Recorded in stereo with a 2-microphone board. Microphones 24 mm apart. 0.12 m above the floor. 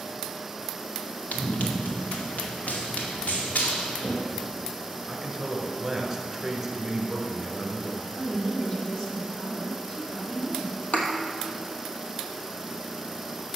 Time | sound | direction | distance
1.3 | running footsteps | 75° left (ahead or behind) | 1.4 m
5.1 | a man speaking | 5° right (ahead or behind) | 1.4 m
8.2 | a woman speaking | 25° left (ahead or behind) | 2 m
10.9 | a thud | 70° left (ahead or behind) | 1.2 m